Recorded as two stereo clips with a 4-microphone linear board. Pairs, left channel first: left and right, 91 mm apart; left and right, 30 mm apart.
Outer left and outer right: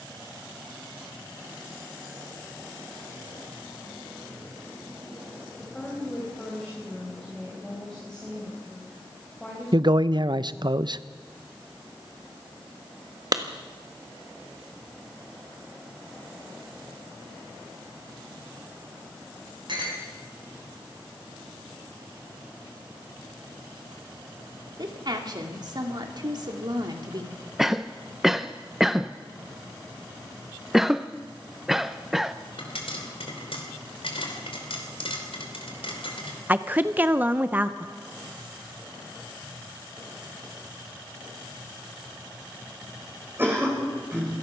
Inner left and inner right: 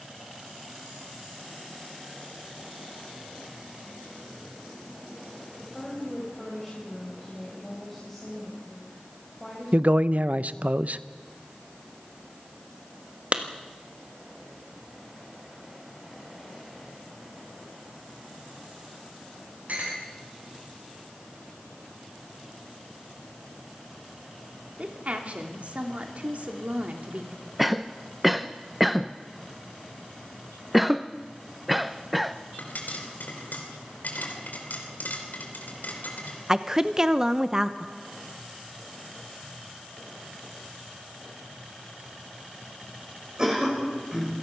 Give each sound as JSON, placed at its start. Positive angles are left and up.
{"t": 5.6, "sound": "a woman speaking", "side_deg": 10, "distance_m": 5.0}
{"t": 9.7, "sound": "a man speaking", "side_deg": -55, "distance_m": 0.6}
{"t": 13.3, "sound": "a clap", "side_deg": -45, "distance_m": 1.3}
{"t": 19.7, "sound": "a clink", "side_deg": -60, "distance_m": 6.0}
{"t": 24.8, "sound": "a woman speaking", "side_deg": -50, "distance_m": 2.5}
{"t": 27.6, "sound": "a cough", "side_deg": -5, "distance_m": 0.5}
{"t": 32.6, "sound": "a pop", "side_deg": 80, "distance_m": 3.0}
{"t": 36.5, "sound": "a woman speaking", "side_deg": -20, "distance_m": 0.7}
{"t": 43.4, "sound": "a cough", "side_deg": -25, "distance_m": 5.5}